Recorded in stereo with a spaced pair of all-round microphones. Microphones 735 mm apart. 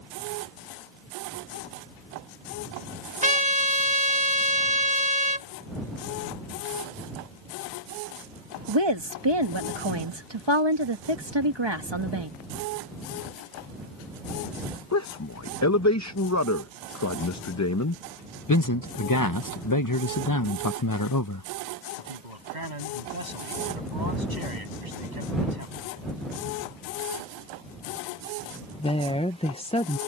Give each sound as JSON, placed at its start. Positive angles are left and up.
{"t": 3.2, "sound": "a trumpet", "side_deg": -10}
{"t": 8.7, "sound": "a woman speaking", "side_deg": -35}
{"t": 14.9, "sound": "a man speaking", "side_deg": 25}
{"t": 18.5, "sound": "a man speaking", "side_deg": 30}
{"t": 22.0, "sound": "a man speaking", "side_deg": -75}
{"t": 28.8, "sound": "a woman speaking", "side_deg": 10}